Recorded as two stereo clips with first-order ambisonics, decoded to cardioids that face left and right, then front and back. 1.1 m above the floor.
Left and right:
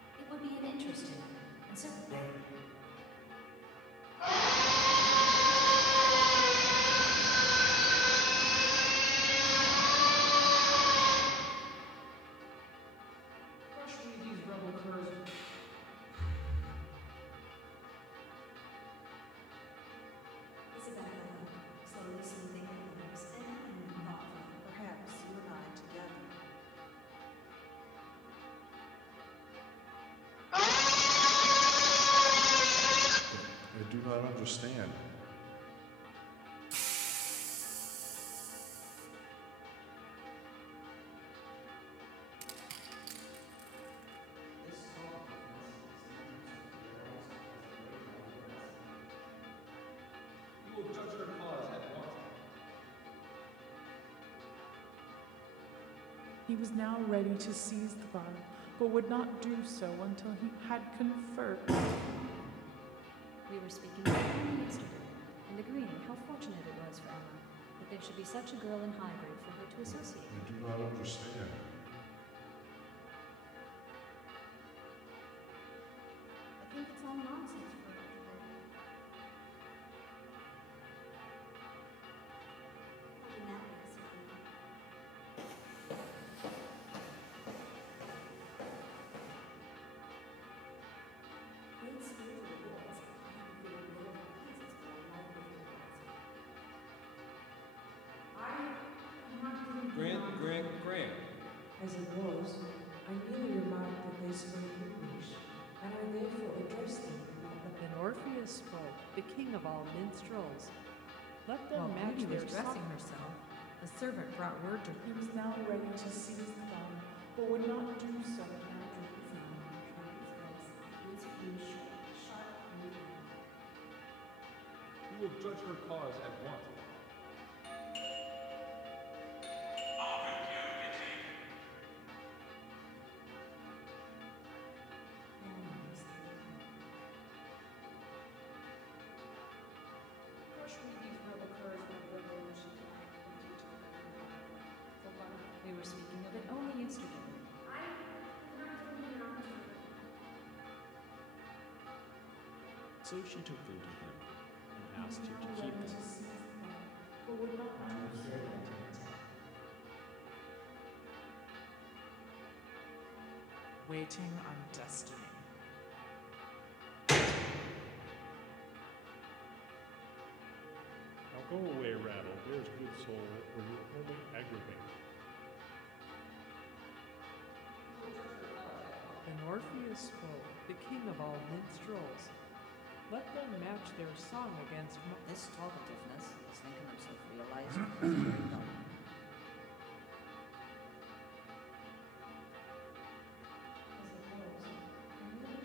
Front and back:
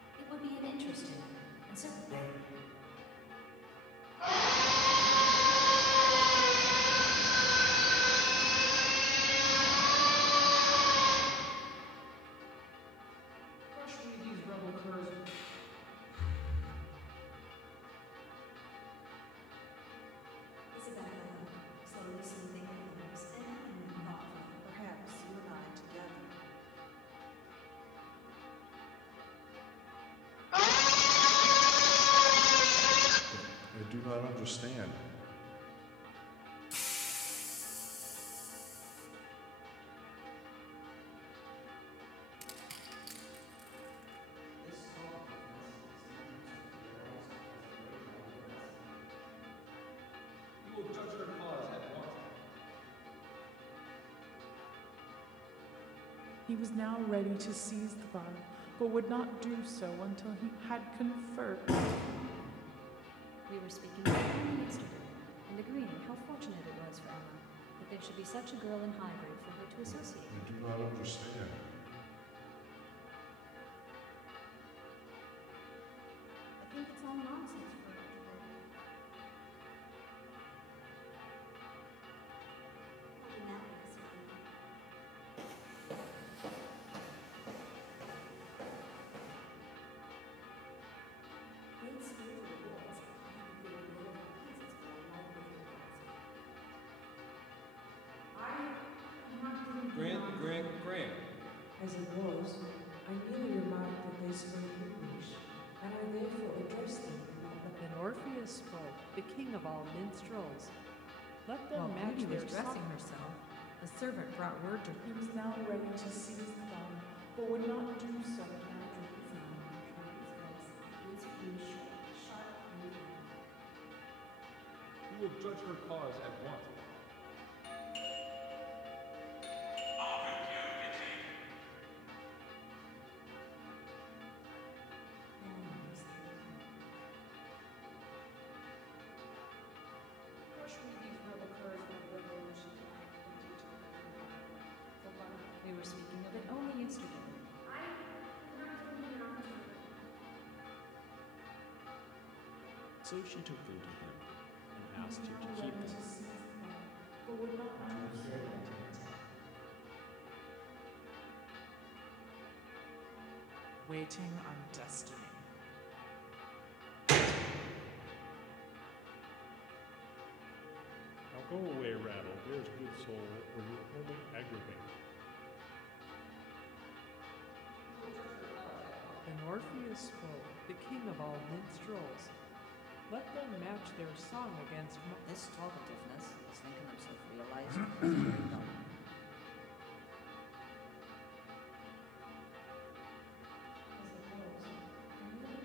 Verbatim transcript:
It would be an interesting and certainly. I do not understand. You will judge her cause at once. He was now ready to seize the vial, but would not do so until he had conferred. We were speaking with Emma yesterday, and agreeing how fortunate it was for Emma that there should be such a girl in Highgrade for her to associate with. I do not understand. I think it's all nonsense for her to do. Holding that makes it easy. Great spiritual walls. Grant, Grant, Grant. As it was, I merely remarked that they spoke English, and I therefore addressed them. But then Orpheus spoke, the king of all minstrels. Let them While match their dressing herself. A servant brought word to her. He was now ready to seize the gun, but would not do so. You will judge her cause at once. We were speaking of it only yesterday. I So she took them to him and asked him to keep them. But would not understand. Waiting on destiny. Now go away, Rattle. There's good soul, or you only aggravate. And Orpheus spoke, the king of all minstrels. Let them match their song against mo- This talkativeness is thinking himself realized is very dumb.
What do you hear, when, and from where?
0.2 s a woman speaking: 40° left, 3.5 m
2.1 s a bicycle bell: 40° left, 2.5 m
4.2 s a scream: 85° left, 7 m
13.7 s a woman speaking: 60° left, 5 m
15.3 s breathing: 10° left, 1.2 m
20.7 s a woman speaking: 50° left, 5.5 m
24.6 s a woman speaking: 140° left, 1.6 m
30.5 s a scream: 25° left, 0.8 m
33.3 s a man speaking: 100° right, 1.1 m
36.7 s a hiss: 70° right, 1.3 m
42.4 s crushing: 110° right, 2 m
44.6 s a man speaking: 80° left, 5.5 m
50.6 s a man speaking: 30° left, 5 m
56.5 s a woman speaking: 115° right, 0.7 m
61.7 s a door slam: 15° left, 5 m
63.5 s a woman speaking: 140° right, 1.3 m
69.8 s a man speaking: straight behind, 2.5 m
76.6 s a woman speaking: 35° left, 2 m
83.2 s a woman speaking: 170° left, 2.5 m
85.4 s footsteps: 125° left, 1.5 m; by 89.3 s 100° left, 5 m
91.8 s a woman speaking: 50° left, 4 m
98.3 s a woman speaking: 130° left, 5.5 m
99.9 s a man speaking: 100° left, 1.4 m
101.8 s a woman speaking: 30° left, 3.5 m
107.8 s a woman speaking: 105° right, 0.8 m
111.7 s a woman speaking: 45° left, 1.1 m
115.0 s a woman speaking: 100° right, 2 m
118.6 s a woman speaking: 90° left, 5 m
125.1 s a man speaking: 160° right, 1.0 m
127.6 s a doorbell: 45° left, 4 m
130.0 s whispering: 50° left, 5 m
135.4 s a woman speaking: 25° left, 4 m
140.5 s a woman speaking: 120° left, 2 m
145.6 s a woman speaking: 35° left, 1.8 m
147.7 s a woman speaking: 130° left, 4.5 m
153.0 s a man speaking: 30° left, 0.8 m
154.9 s a woman speaking: 110° left, 3.5 m
157.8 s a man speaking: 140° left, 5.5 m
163.8 s a woman speaking: 130° left, 0.8 m
167.1 s a gunshot: 170° left, 1.1 m
171.3 s a man speaking: 60° right, 0.9 m
177.9 s a man speaking: 45° left, 7 m
179.3 s a woman speaking: 60° left, 0.9 m
185.3 s a man speaking: 45° left, 1.2 m
187.7 s throat clearing: 25° right, 0.9 m
193.9 s a woman speaking: 115° left, 6.5 m